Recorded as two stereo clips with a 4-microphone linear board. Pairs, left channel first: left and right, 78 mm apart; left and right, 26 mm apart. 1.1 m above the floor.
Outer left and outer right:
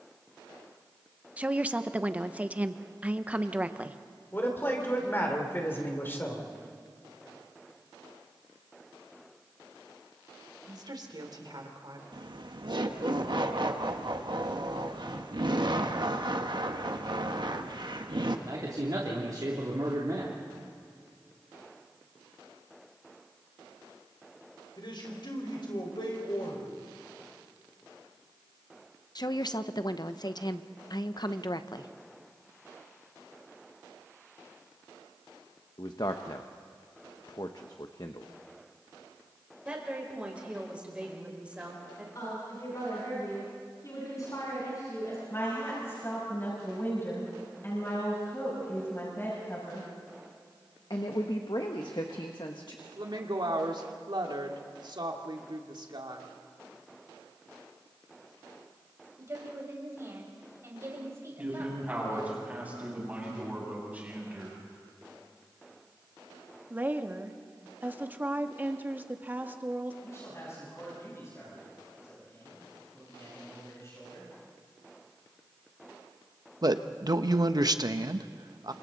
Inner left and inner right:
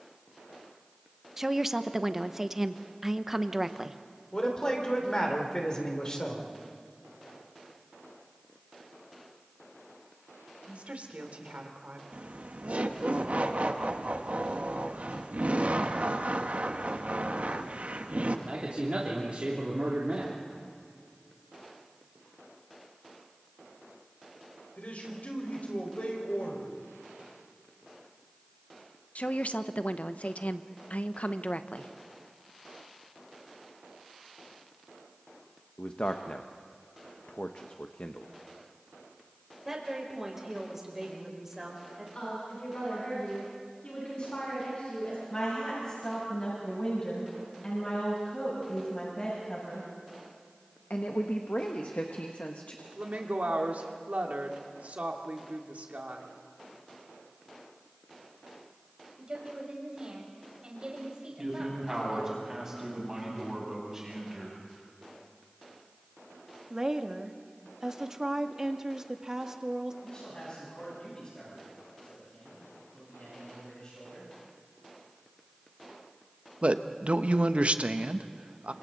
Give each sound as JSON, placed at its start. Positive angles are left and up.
{"t": 1.4, "sound": "a woman speaking", "side_deg": -15, "distance_m": 0.9}
{"t": 4.3, "sound": "a man speaking", "side_deg": 30, "distance_m": 3.0}
{"t": 10.7, "sound": "a woman speaking", "side_deg": -60, "distance_m": 3.0}
{"t": 12.1, "sound": "laughter", "side_deg": -70, "distance_m": 1.7}
{"t": 18.5, "sound": "a man speaking", "side_deg": -55, "distance_m": 3.0}
{"t": 24.8, "sound": "a man speaking", "side_deg": 75, "distance_m": 5.5}
{"t": 29.1, "sound": "a woman speaking", "side_deg": 60, "distance_m": 0.8}
{"t": 35.8, "sound": "a man speaking", "side_deg": 60, "distance_m": 0.9}
{"t": 39.6, "sound": "a woman speaking", "side_deg": -15, "distance_m": 5.5}
{"t": 42.1, "sound": "a woman speaking", "side_deg": 45, "distance_m": 8.0}
{"t": 45.3, "sound": "a woman speaking", "side_deg": 35, "distance_m": 7.5}
{"t": 50.9, "sound": "a woman speaking", "side_deg": 70, "distance_m": 1.4}
{"t": 52.9, "sound": "a woman speaking", "side_deg": -70, "distance_m": 2.5}
{"t": 59.2, "sound": "a woman speaking", "side_deg": -35, "distance_m": 6.0}
{"t": 61.4, "sound": "a man speaking", "side_deg": -20, "distance_m": 7.5}
{"t": 66.7, "sound": "a woman speaking", "side_deg": -25, "distance_m": 1.4}
{"t": 70.0, "sound": "a man speaking", "side_deg": 35, "distance_m": 9.0}
{"t": 76.6, "sound": "a man speaking", "side_deg": -55, "distance_m": 1.0}